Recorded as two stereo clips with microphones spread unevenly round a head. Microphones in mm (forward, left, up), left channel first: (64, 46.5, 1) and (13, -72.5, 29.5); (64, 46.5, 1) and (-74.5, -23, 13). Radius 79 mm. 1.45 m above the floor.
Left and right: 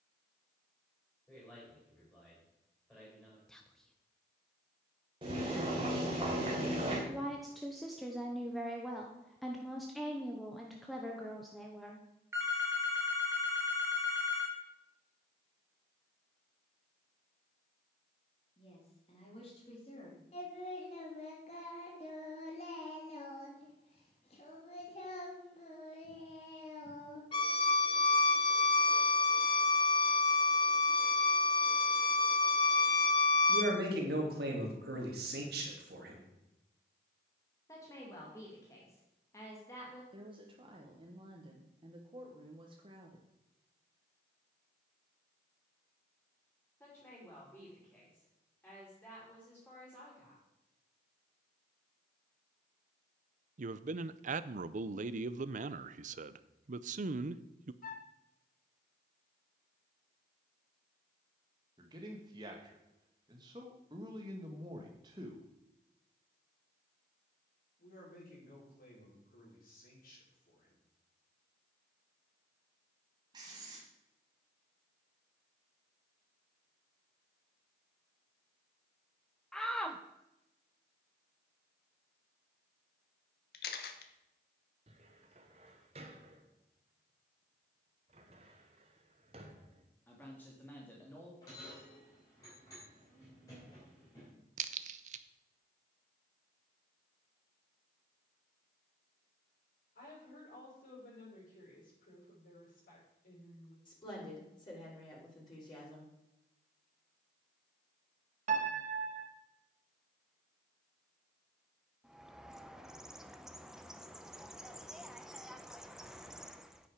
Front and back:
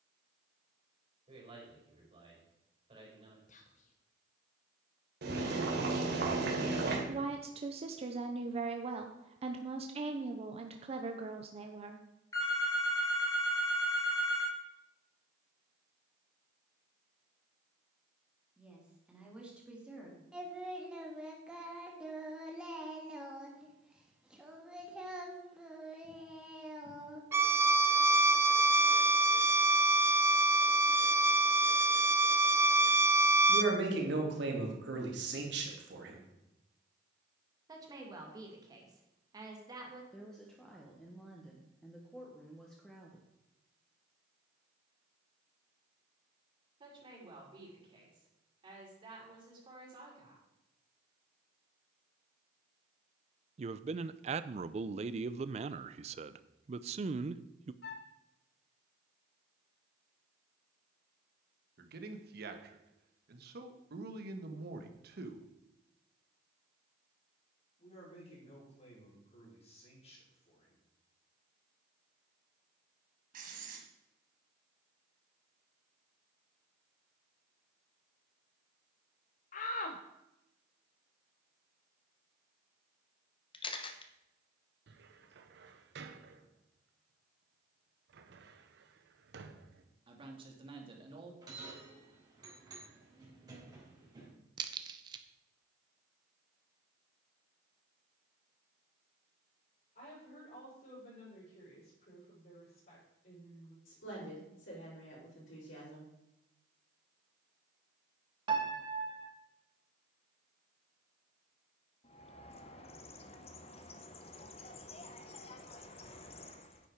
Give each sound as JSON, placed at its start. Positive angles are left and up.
{"t": 1.3, "sound": "a man speaking", "azimuth_deg": 150, "distance_m": 6.5}
{"t": 3.5, "sound": "whispering", "azimuth_deg": -20, "distance_m": 0.8}
{"t": 5.2, "sound": "boiling", "azimuth_deg": -165, "distance_m": 2.5}
{"t": 7.1, "sound": "a woman speaking", "azimuth_deg": 155, "distance_m": 1.0}
{"t": 12.3, "sound": "a phone ringing", "azimuth_deg": -45, "distance_m": 2.5}
{"t": 18.6, "sound": "a woman speaking", "azimuth_deg": 125, "distance_m": 3.5}
{"t": 20.3, "sound": "singing", "azimuth_deg": 125, "distance_m": 2.0}
{"t": 27.3, "sound": "a violin", "azimuth_deg": 135, "distance_m": 0.6}
{"t": 33.5, "sound": "a man speaking", "azimuth_deg": -130, "distance_m": 3.0}
{"t": 37.7, "sound": "a woman speaking", "azimuth_deg": 140, "distance_m": 2.5}
{"t": 40.1, "sound": "a woman speaking", "azimuth_deg": -60, "distance_m": 1.5}
{"t": 46.8, "sound": "a woman speaking", "azimuth_deg": 145, "distance_m": 6.0}
{"t": 53.6, "sound": "a man speaking", "azimuth_deg": -105, "distance_m": 0.5}
{"t": 57.8, "sound": "a flute", "azimuth_deg": 45, "distance_m": 0.9}
{"t": 61.8, "sound": "a man speaking", "azimuth_deg": 180, "distance_m": 1.6}
{"t": 67.8, "sound": "a man speaking", "azimuth_deg": 80, "distance_m": 5.5}
{"t": 73.3, "sound": "writing", "azimuth_deg": -160, "distance_m": 2.0}
{"t": 79.5, "sound": "a shout", "azimuth_deg": -15, "distance_m": 0.6}
{"t": 83.5, "sound": "a camera shutter", "azimuth_deg": 85, "distance_m": 1.1}
{"t": 84.9, "sound": "a cupboard door", "azimuth_deg": -170, "distance_m": 1.2}
{"t": 90.1, "sound": "a man speaking", "azimuth_deg": 150, "distance_m": 2.5}
{"t": 91.4, "sound": "a bell", "azimuth_deg": 140, "distance_m": 4.5}
{"t": 94.6, "sound": "a crack", "azimuth_deg": -90, "distance_m": 0.7}
{"t": 100.0, "sound": "a woman speaking", "azimuth_deg": 70, "distance_m": 6.5}
{"t": 103.8, "sound": "a woman speaking", "azimuth_deg": 10, "distance_m": 5.0}
{"t": 108.5, "sound": "a piano", "azimuth_deg": -95, "distance_m": 1.4}
{"t": 112.0, "sound": "a bird", "azimuth_deg": -30, "distance_m": 0.8}